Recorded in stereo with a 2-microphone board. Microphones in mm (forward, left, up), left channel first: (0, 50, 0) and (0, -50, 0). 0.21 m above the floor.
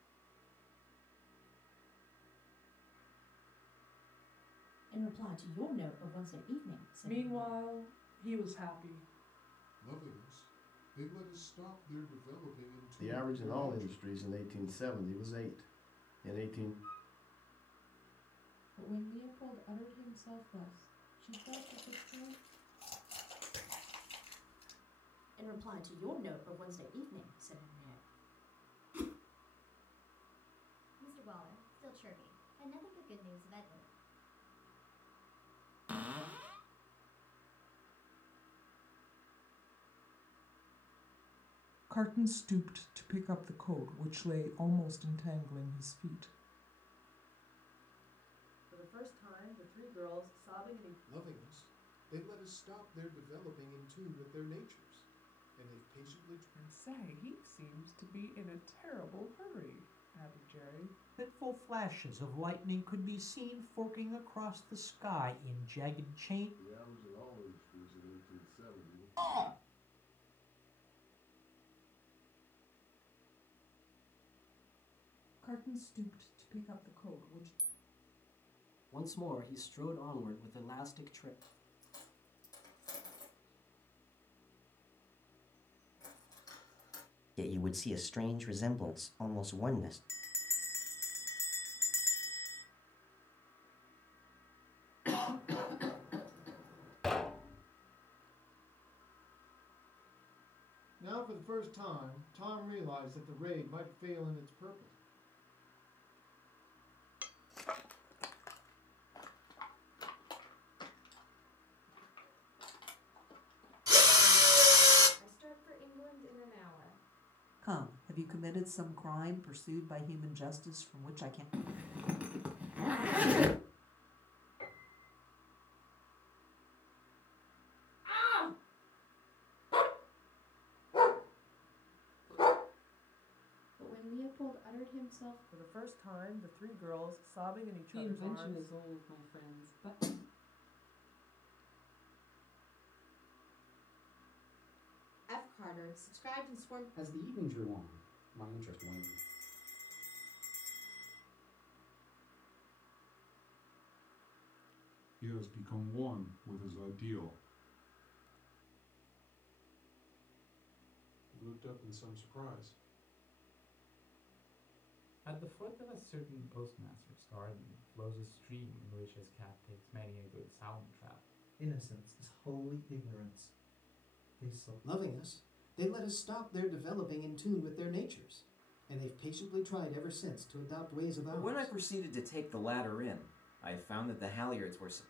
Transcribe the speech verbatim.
In reply to your note of Wednesday evening. Meanwhile, he was happy. Loving us, they let us stop their developing into... The average in all industries in eighteen seventy was eight. In eighteen... But when Leopold uttered himself thus, she felt that the truth... In reply to your note of Wednesday evening, said Henriette. Mister Waller, still chirpy, had nothing but good news of Edward. Carton stooped to pick up the coat, which lay almost entangling his feet. For the first time, the three girls, sobbing and loving us, they let us stop their developing in tune with their natures, and they patiently... And say, he seems to be in a terrible hurry, added Jerry. Fitful flashes of lightning could be seen forking across the sky in jagged chain. The average in all industries in eighteen seventy. Oh! Carton stooped to pick up the coat, which... Once more he strode onward with elastic trip. Yet you would see a strange resemblance, almost oneness. Now for the first time, Tom realized that the raid might fail in its purpose. Come, have you committed some crime pursued by human justice from which I can't... But when Leopold uttered himself... For the first time, the three girls, sobbing in each other's arms... The invention is old, my friends, but... Carter subscribed and sworn. As the evening drew on, my interest waned. He has become one with his ideal. He looked up in some surprise. At the foot of a certain postmaster's garden flows a stream in which his cat takes many a good sound trap. Innocence is holy ignorance. They so loving us. They let us stop their developing in tune with their natures, and they've patiently tried ever since to adopt ways of ours. But when I proceeded to take the ladder in, I found that the halyards were...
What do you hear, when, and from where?
4.9 s a woman speaking: 55° left (ahead or behind), 4 m
7.0 s a woman speaking: 10° right (ahead or behind), 2.5 m
9.8 s a man speaking: 35° left (ahead or behind), 5 m
13.0 s a man speaking: 10° left (ahead or behind), 1.9 m
16.8 s a flute: 60° left (ahead or behind), 3 m
18.8 s a woman speaking: 75° left (ahead or behind), 3.5 m
21.3 s crushing: 70° left (ahead or behind), 3.5 m
25.4 s a woman speaking: 40° right (ahead or behind), 1.8 m
28.9 s a whoosh: 20° right (ahead or behind), 1.9 m
31.0 s a woman speaking: 10° right (ahead or behind), 2.5 m
35.9 s a cupboard door: 15° right (ahead or behind), 0.6 m
41.9 s a woman speaking: 25° right (ahead or behind), 1.2 m
48.7 s a woman speaking: 30° right (ahead or behind), 2.5 m
51.1 s a man speaking: 40° right (ahead or behind), 3 m
56.5 s a woman speaking: 20° left (ahead or behind), 1.1 m
61.2 s a man speaking: 30° right (ahead or behind), 1.2 m
66.6 s a man speaking: 40° left (ahead or behind), 3 m
69.2 s a shout: 35° right (ahead or behind), 1.4 m
75.4 s a woman speaking: 30° left (ahead or behind), 1.7 m
77.6 s a rattle: 40° right (ahead or behind), 1.6 m
78.9 s a man speaking: 35° left (ahead or behind), 1.3 m
81.4 s a dropped coin: 35° left (ahead or behind), 3.5 m
87.4 s a man speaking: centre (ahead or behind), 1.0 m
90.1 s a bell: 25° left (ahead or behind), 1.5 m
95.0 s a cough: 15° left (ahead or behind), 3 m
97.0 s knocking: 5° left (ahead or behind), 0.7 m
101.0 s a man speaking: 45° right (ahead or behind), 1.7 m
107.2 s footsteps: 15° right (ahead or behind), 0.5 m; by 113.8 s 55° left (ahead or behind), 3.5 m
113.9 s a drill: 35° right (ahead or behind), 2.0 m
115.2 s a woman speaking: 10° left (ahead or behind), 3.5 m
117.6 s a woman speaking: 25° right (ahead or behind), 1.4 m
121.5 s a zipper: 10° right (ahead or behind), 1.8 m
124.6 s a piano: 65° left (ahead or behind), 3 m
128.1 s a shout: 50° left (ahead or behind), 4 m
129.7 s a dog barking: 60° left (ahead or behind), 0.7 m
133.8 s a woman speaking: 15° left (ahead or behind), 3.5 m
135.5 s a woman speaking: 20° right (ahead or behind), 1.0 m
137.9 s a woman speaking: 55° left (ahead or behind), 1.8 m
140.0 s a snare drum: 45° left (ahead or behind), 0.7 m
145.3 s a woman speaking: 30° left (ahead or behind), 4.5 m
147.0 s a man speaking: 40° left (ahead or behind), 4.5 m
148.8 s a bell: 30° left (ahead or behind), 3.5 m
155.2 s a man speaking: 10° left (ahead or behind), 2.5 m
161.3 s a man speaking: 40° left (ahead or behind), 4.5 m
165.2 s a man speaking: 20° left (ahead or behind), 1.7 m
171.6 s a man speaking: 15° right (ahead or behind), 3.5 m
174.8 s a man speaking: 50° left (ahead or behind), 1.9 m
181.3 s a man speaking: 25° left (ahead or behind), 1.3 m